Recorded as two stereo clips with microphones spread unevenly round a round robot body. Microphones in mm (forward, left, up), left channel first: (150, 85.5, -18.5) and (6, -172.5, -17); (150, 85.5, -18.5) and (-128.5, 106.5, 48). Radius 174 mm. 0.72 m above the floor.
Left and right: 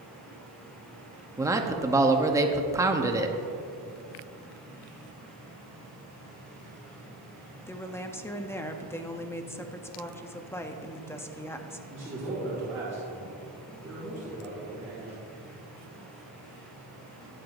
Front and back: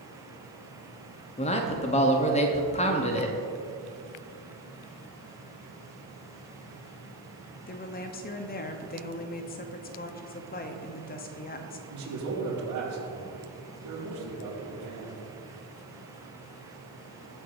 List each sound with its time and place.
1.4 s a man speaking: 45° right, 0.9 m
7.7 s a woman speaking: 15° right, 0.8 m
11.9 s a man speaking: 160° left, 3.5 m